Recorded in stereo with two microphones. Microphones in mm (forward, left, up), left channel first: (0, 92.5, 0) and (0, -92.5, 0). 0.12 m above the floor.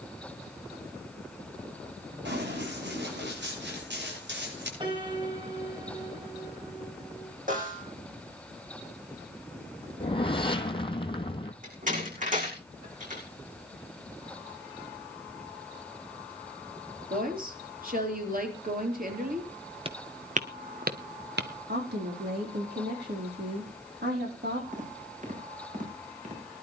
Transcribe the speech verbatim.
Boys, shall you like going to Italy? Often of late, in connection with you, I have thought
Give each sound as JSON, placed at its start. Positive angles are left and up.
{"t": 2.2, "sound": "running footsteps", "side_deg": -85, "distance_m": 7.0}
{"t": 4.8, "sound": "a piano", "side_deg": -30, "distance_m": 6.0}
{"t": 7.5, "sound": "a snare drum", "side_deg": -50, "distance_m": 4.0}
{"t": 10.0, "sound": "a whoosh", "side_deg": 30, "distance_m": 1.4}
{"t": 11.6, "sound": "a door slam", "side_deg": -50, "distance_m": 7.0}
{"t": 17.1, "sound": "a woman speaking", "side_deg": -55, "distance_m": 3.0}
{"t": 19.9, "sound": "footsteps", "side_deg": -30, "distance_m": 1.3}
{"t": 21.7, "sound": "a woman speaking", "side_deg": -70, "distance_m": 5.0}
{"t": 24.7, "sound": "footsteps", "side_deg": -45, "distance_m": 7.0}